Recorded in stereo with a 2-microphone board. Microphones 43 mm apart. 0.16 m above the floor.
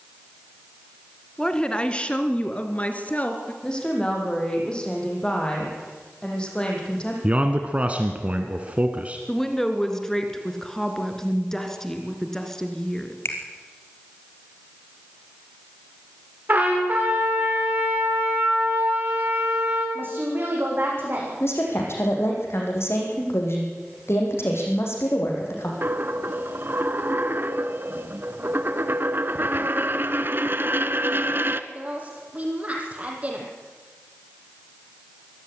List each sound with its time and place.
1.4 s a woman speaking: 20° left (ahead or behind), 1.7 m; by 3.5 s 35° left (ahead or behind), 2.5 m
3.6 s a woman speaking: 20° left (ahead or behind), 5.5 m
7.2 s a man speaking: 30° right (ahead or behind), 1.3 m
9.3 s a woman speaking: 10° left (ahead or behind), 2.5 m
13.2 s a finger snap: 65° left (ahead or behind), 3.5 m
16.5 s a trumpet: 45° right (ahead or behind), 8.5 m
19.9 s a woman speaking: 50° right (ahead or behind), 8 m
21.4 s a woman speaking: 65° left (ahead or behind), 6.5 m
25.8 s a dropped coin: 50° right (ahead or behind), 1.0 m
31.7 s a woman speaking: 30° right (ahead or behind), 5.5 m